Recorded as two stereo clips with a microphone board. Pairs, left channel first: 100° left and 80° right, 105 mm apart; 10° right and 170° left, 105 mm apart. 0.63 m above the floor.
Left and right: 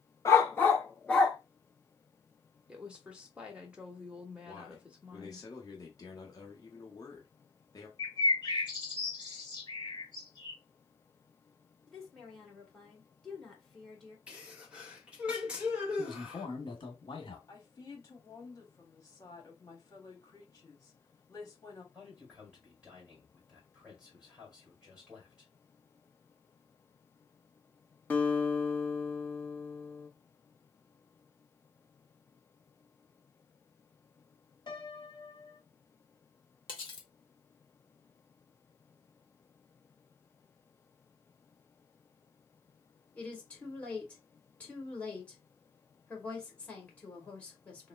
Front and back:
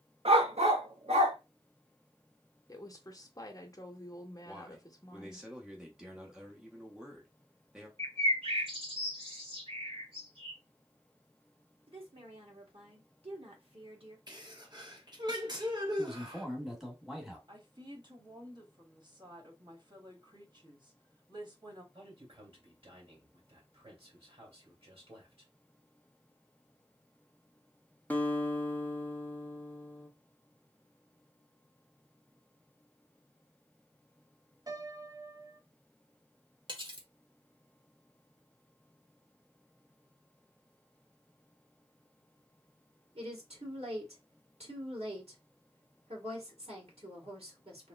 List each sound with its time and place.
0.2 s a dog barking: 160° left, 0.6 m; by 1.4 s 175° left, 1.3 m
2.7 s a woman speaking: 10° right, 0.8 m
4.5 s a man speaking: 85° left, 0.9 m
8.0 s a bird: 145° left, 1.2 m
11.9 s a woman speaking: 175° right, 1.7 m
14.3 s a sneeze: 155° right, 1.3 m
16.0 s a man speaking: 80° left, 1.4 m
17.5 s a woman speaking: 145° left, 1.5 m
21.9 s a man speaking: 160° right, 2.0 m
28.1 s a guitar: 40° left, 0.6 m
34.7 s a piano: 130° left, 0.7 m
36.7 s cutlery clinking: 135° left, 0.9 m
43.1 s a woman speaking: 175° left, 1.7 m